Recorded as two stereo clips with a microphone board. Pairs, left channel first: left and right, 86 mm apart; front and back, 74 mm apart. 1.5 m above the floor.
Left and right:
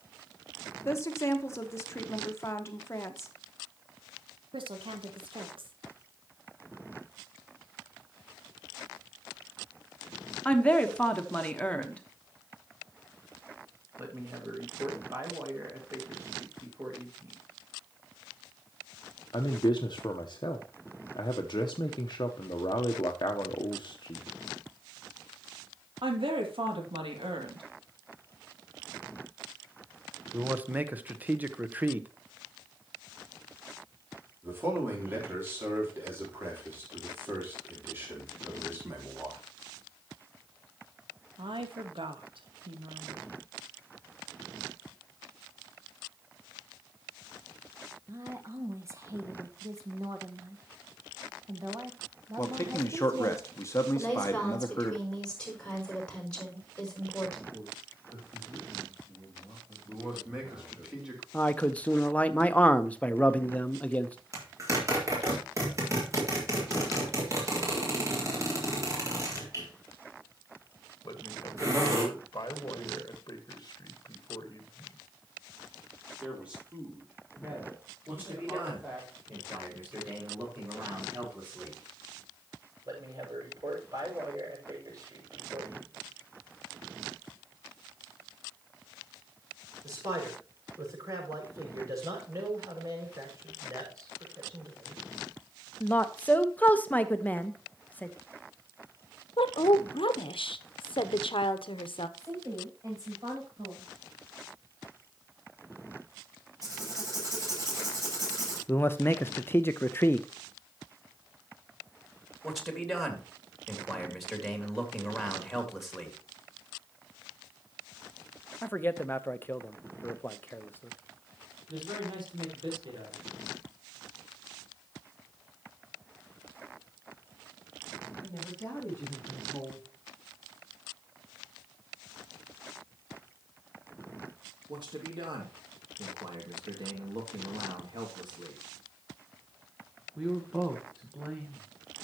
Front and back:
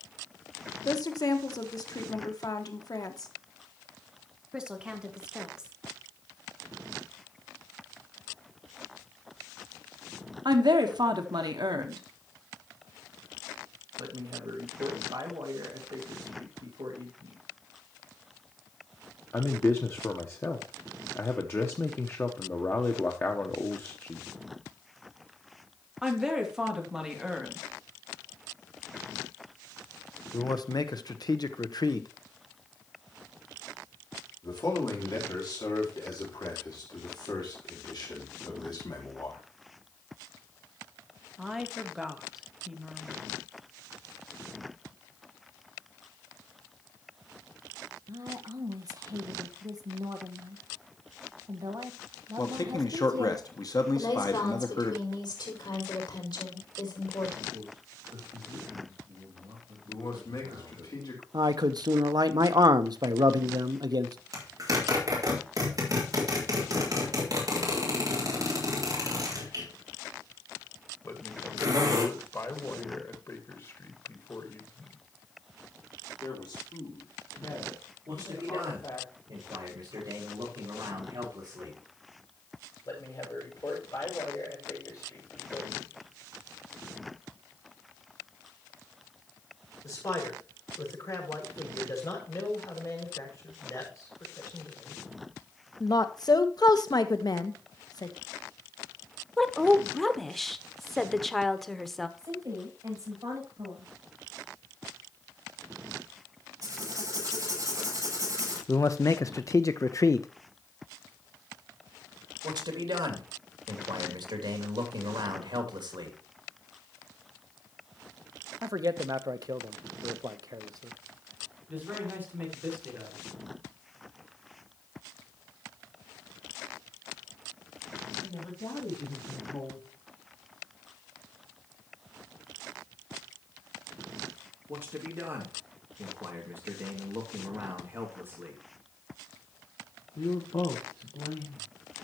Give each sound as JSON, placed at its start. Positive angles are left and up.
{"t": 0.8, "sound": "a woman speaking", "azimuth_deg": 30, "distance_m": 1.3}
{"t": 4.5, "sound": "a woman speaking", "azimuth_deg": -100, "distance_m": 1.8}
{"t": 10.4, "sound": "a woman speaking", "azimuth_deg": 165, "distance_m": 1.2}
{"t": 14.0, "sound": "a man speaking", "azimuth_deg": -150, "distance_m": 2.0}
{"t": 19.3, "sound": "a man speaking", "azimuth_deg": 55, "distance_m": 0.9}
{"t": 26.0, "sound": "a woman speaking", "azimuth_deg": -95, "distance_m": 2.5}
{"t": 30.3, "sound": "a man speaking", "azimuth_deg": -20, "distance_m": 0.9}
{"t": 34.4, "sound": "a man speaking", "azimuth_deg": -25, "distance_m": 3.5}
{"t": 41.4, "sound": "a woman speaking", "azimuth_deg": -95, "distance_m": 1.7}
{"t": 48.1, "sound": "a woman speaking", "azimuth_deg": -145, "distance_m": 1.7}
{"t": 52.4, "sound": "a man speaking", "azimuth_deg": 35, "distance_m": 1.0}
{"t": 54.0, "sound": "a woman speaking", "azimuth_deg": 10, "distance_m": 4.5}
{"t": 57.5, "sound": "a man speaking", "azimuth_deg": -150, "distance_m": 3.5}
{"t": 59.9, "sound": "a man speaking", "azimuth_deg": -10, "distance_m": 4.5}
{"t": 61.3, "sound": "a man speaking", "azimuth_deg": 160, "distance_m": 0.8}
{"t": 64.3, "sound": "a zipper", "azimuth_deg": -145, "distance_m": 4.0}
{"t": 71.0, "sound": "a man speaking", "azimuth_deg": 40, "distance_m": 1.5}
{"t": 76.2, "sound": "a man speaking", "azimuth_deg": -15, "distance_m": 3.5}
{"t": 78.1, "sound": "a man speaking", "azimuth_deg": -155, "distance_m": 5.0}
{"t": 82.8, "sound": "a man speaking", "azimuth_deg": -40, "distance_m": 6.0}
{"t": 89.8, "sound": "a man speaking", "azimuth_deg": -40, "distance_m": 6.0}
{"t": 95.8, "sound": "a woman speaking", "azimuth_deg": 20, "distance_m": 1.0}
{"t": 99.4, "sound": "a woman speaking", "azimuth_deg": 85, "distance_m": 0.9}
{"t": 102.2, "sound": "a woman speaking", "azimuth_deg": -140, "distance_m": 7.5}
{"t": 106.6, "sound": "writing", "azimuth_deg": -140, "distance_m": 7.5}
{"t": 108.7, "sound": "a man speaking", "azimuth_deg": 30, "distance_m": 0.5}
{"t": 112.4, "sound": "a man speaking", "azimuth_deg": 180, "distance_m": 2.5}
{"t": 118.6, "sound": "a man speaking", "azimuth_deg": 155, "distance_m": 0.7}
{"t": 121.7, "sound": "a man speaking", "azimuth_deg": -115, "distance_m": 5.0}
{"t": 128.2, "sound": "a woman speaking", "azimuth_deg": 25, "distance_m": 3.0}
{"t": 134.7, "sound": "a man speaking", "azimuth_deg": -120, "distance_m": 2.5}
{"t": 140.2, "sound": "a woman speaking", "azimuth_deg": -10, "distance_m": 1.3}